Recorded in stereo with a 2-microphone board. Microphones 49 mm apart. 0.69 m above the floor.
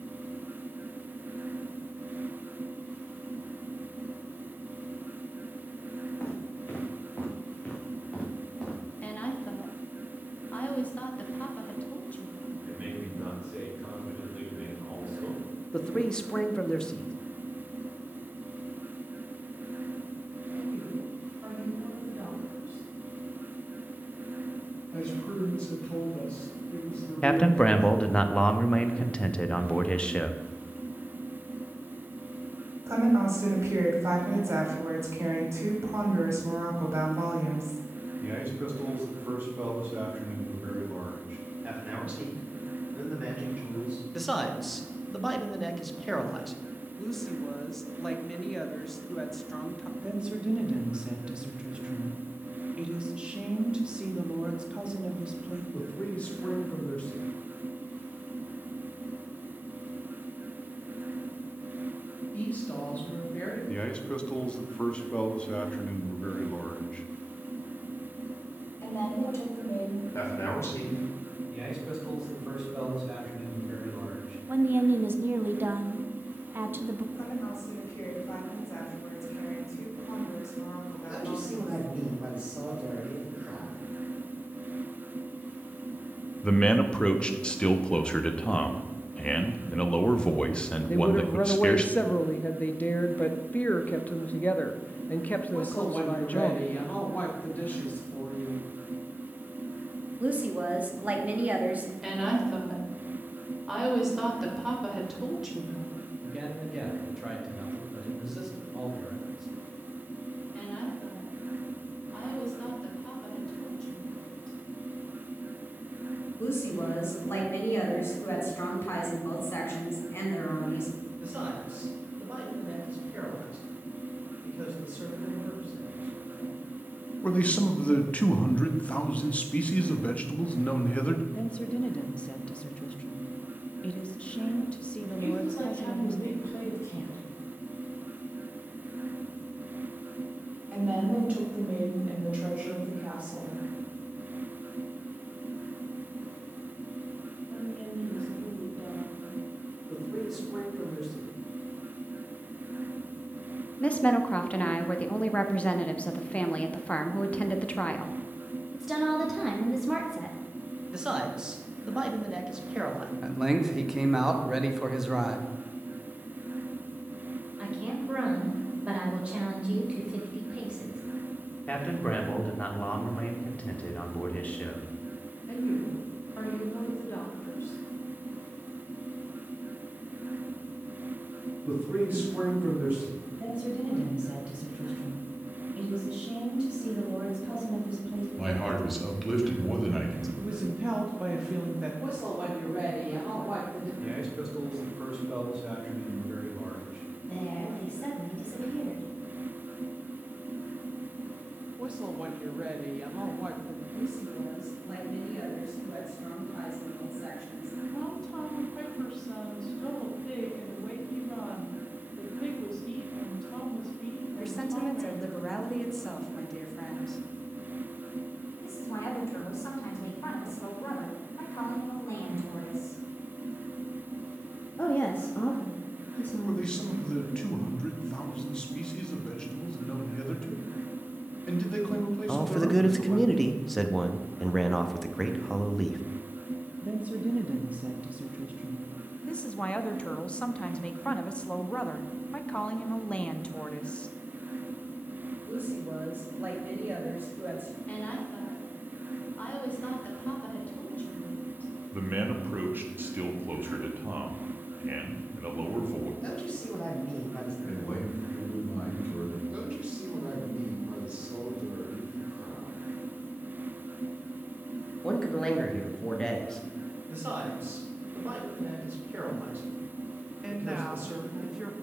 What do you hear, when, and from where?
6.2 s footsteps: 55° left (ahead or behind), 3 m; by 8.8 s 5° right (ahead or behind), 2.5 m
9.0 s a woman speaking: 30° left (ahead or behind), 1.0 m
12.7 s a man speaking: 30° right (ahead or behind), 4 m
15.7 s a man speaking: 20° left (ahead or behind), 0.6 m
20.5 s a woman speaking: 45° right (ahead or behind), 3.5 m
24.9 s a man speaking: 20° left (ahead or behind), 3.5 m
27.2 s a man speaking: 20° left (ahead or behind), 0.5 m
32.9 s a woman speaking: 70° right (ahead or behind), 1.9 m
38.2 s a man speaking: 40° right (ahead or behind), 1.4 m
41.6 s a man speaking: 30° right (ahead or behind), 2.5 m
44.1 s a man speaking: 5° left (ahead or behind), 0.8 m
47.0 s a woman speaking: 5° left (ahead or behind), 0.8 m
50.0 s a woman speaking: 20° right (ahead or behind), 1.1 m
55.7 s a man speaking: 25° left (ahead or behind), 2.0 m
62.3 s a woman speaking: 35° left (ahead or behind), 1.5 m
63.7 s a man speaking: 20° left (ahead or behind), 0.8 m
68.8 s a woman speaking: 65° left (ahead or behind), 2.5 m
70.1 s a man speaking: 70° left (ahead or behind), 2.5 m
71.5 s a man speaking: 15° right (ahead or behind), 4 m
74.5 s a woman speaking: 45° right (ahead or behind), 0.6 m
77.1 s a woman speaking: 75° left (ahead or behind), 3 m
81.1 s a man speaking: 25° right (ahead or behind), 3 m
86.4 s a man speaking: 20° left (ahead or behind), 0.5 m
90.9 s a woman speaking: 35° left (ahead or behind), 0.5 m
95.5 s a woman speaking: 35° left (ahead or behind), 1.7 m
100.2 s a woman speaking: 30° right (ahead or behind), 1.1 m
102.0 s a woman speaking: 10° right (ahead or behind), 2 m
106.2 s a man speaking: 10° right (ahead or behind), 1.2 m
110.5 s a woman speaking: 10° left (ahead or behind), 3 m
116.4 s a woman speaking: 60° left (ahead or behind), 2.5 m
121.2 s a man speaking: 35° right (ahead or behind), 3 m
127.2 s a man speaking: 30° left (ahead or behind), 0.7 m
131.3 s a woman speaking: 25° left (ahead or behind), 0.6 m
135.2 s a woman speaking: 70° left (ahead or behind), 2.5 m
140.7 s a woman speaking: 30° right (ahead or behind), 3.5 m
147.5 s a woman speaking: 20° left (ahead or behind), 1.5 m
149.9 s a man speaking: 5° right (ahead or behind), 2.5 m
153.8 s a woman speaking: 30° left (ahead or behind), 0.6 m
158.7 s a woman speaking: centre (ahead or behind), 0.9 m
160.9 s a man speaking: 15° right (ahead or behind), 1.0 m
163.2 s a man speaking: 10° right (ahead or behind), 0.8 m
167.6 s a woman speaking: 25° right (ahead or behind), 2 m
171.7 s a man speaking: 30° left (ahead or behind), 1.3 m
175.5 s a woman speaking: 55° left (ahead or behind), 1.1 m
181.7 s a man speaking: 40° right (ahead or behind), 4 m
183.4 s a woman speaking: 25° right (ahead or behind), 3.5 m
188.4 s a man speaking: 5° right (ahead or behind), 1.5 m
190.4 s a woman speaking: 20° right (ahead or behind), 0.9 m
192.0 s a woman speaking: 35° right (ahead or behind), 1.9 m
194.0 s a man speaking: 10° right (ahead or behind), 1.6 m
197.2 s a woman speaking: 25° left (ahead or behind), 3.5 m
201.8 s a woman speaking: 20° right (ahead or behind), 0.6 m
203.9 s a woman speaking: centre (ahead or behind), 3.5 m
207.9 s a woman speaking: 10° left (ahead or behind), 0.9 m
214.4 s a woman speaking: 10° left (ahead or behind), 1.0 m
218.6 s a woman speaking: 75° left (ahead or behind), 2.5 m
224.8 s a woman speaking: 40° left (ahead or behind), 0.7 m
226.4 s a man speaking: 20° left (ahead or behind), 1.2 m
232.3 s a man speaking: 5° left (ahead or behind), 0.6 m
236.8 s a woman speaking: 30° right (ahead or behind), 0.5 m
239.3 s a woman speaking: 25° left (ahead or behind), 0.6 m
245.5 s a woman speaking: 35° right (ahead or behind), 2 m
247.9 s a woman speaking: 30° left (ahead or behind), 2 m
251.9 s a man speaking: 45° right (ahead or behind), 1.0 m
256.2 s a man speaking: 20° left (ahead or behind), 2 m
257.6 s a man speaking: 40° left (ahead or behind), 3 m
259.5 s a man speaking: 30° right (ahead or behind), 2.5 m
265.0 s a man speaking: 15° left (ahead or behind), 1.0 m
267.1 s a man speaking: 45° right (ahead or behind), 2 m
270.4 s a woman speaking: 10° right (ahead or behind), 0.9 m